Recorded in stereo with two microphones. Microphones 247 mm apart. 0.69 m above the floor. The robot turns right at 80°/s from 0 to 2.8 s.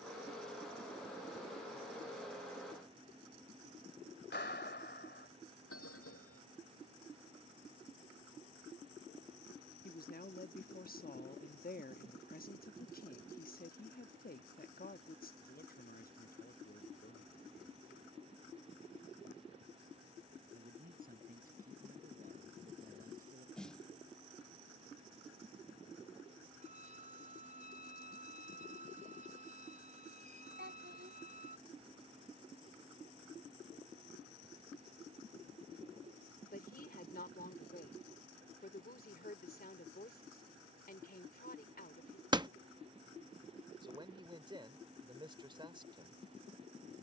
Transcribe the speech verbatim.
He was now led before Saul, and there, in the presence of the king, he said he had faith that God would save. But he had not long to wait, for the Woozy heard the sound of voices, and came trotting out of his bed. So when he went in, the mistress asked him,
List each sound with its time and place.
4.3 s a clap: 45° left (ahead or behind)
5.7 s a bell: 65° left (ahead or behind)
9.8 s a woman speaking: 40° left (ahead or behind)
15.4 s a man speaking: 40° left (ahead or behind)
20.5 s a man speaking: 35° right (ahead or behind)
23.6 s a snare drum: 5° left (ahead or behind)
26.6 s a violin: 30° right (ahead or behind)
30.6 s a child speaking: 45° right (ahead or behind)
36.5 s a woman speaking: 40° left (ahead or behind)
42.3 s a door slam: 20° right (ahead or behind)
43.8 s a man speaking: 20° right (ahead or behind)